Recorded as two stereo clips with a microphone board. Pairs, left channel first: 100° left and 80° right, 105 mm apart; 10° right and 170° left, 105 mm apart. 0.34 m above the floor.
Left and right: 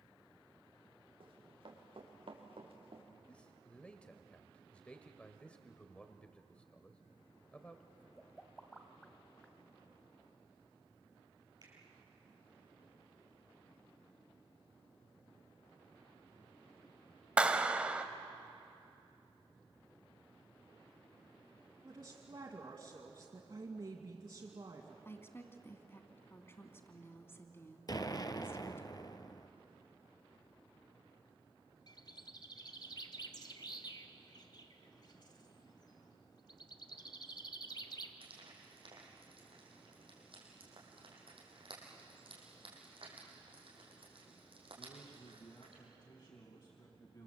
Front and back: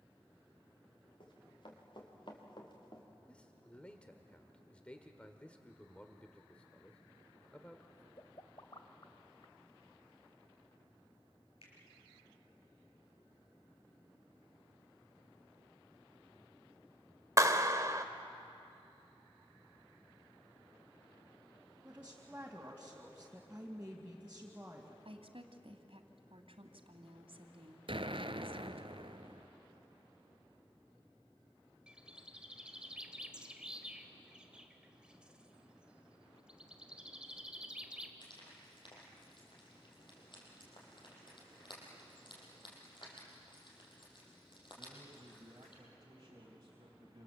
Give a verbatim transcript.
This later account is dated by this group of modern biblical scholars about Let us flatter ourselves that I may be the survivor. I expect they've packed our trunks by now, Cynthia.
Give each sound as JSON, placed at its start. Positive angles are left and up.
{"t": 1.2, "sound": "running footsteps", "azimuth_deg": -45, "distance_m": 5.5}
{"t": 3.3, "sound": "a man speaking", "azimuth_deg": 45, "distance_m": 1.4}
{"t": 8.2, "sound": "a pop", "azimuth_deg": 10, "distance_m": 1.7}
{"t": 11.6, "sound": "a finger snap", "azimuth_deg": -30, "distance_m": 6.5}
{"t": 17.4, "sound": "a clap", "azimuth_deg": -150, "distance_m": 1.3}
{"t": 21.8, "sound": "a woman speaking", "azimuth_deg": -115, "distance_m": 2.5}
{"t": 25.1, "sound": "a woman speaking", "azimuth_deg": 165, "distance_m": 2.0}
{"t": 27.9, "sound": "an explosion", "azimuth_deg": 145, "distance_m": 1.0}
{"t": 31.9, "sound": "a bird", "azimuth_deg": 95, "distance_m": 1.6}
{"t": 38.2, "sound": "frying", "azimuth_deg": -50, "distance_m": 5.5}
{"t": 44.8, "sound": "a man speaking", "azimuth_deg": 135, "distance_m": 2.5}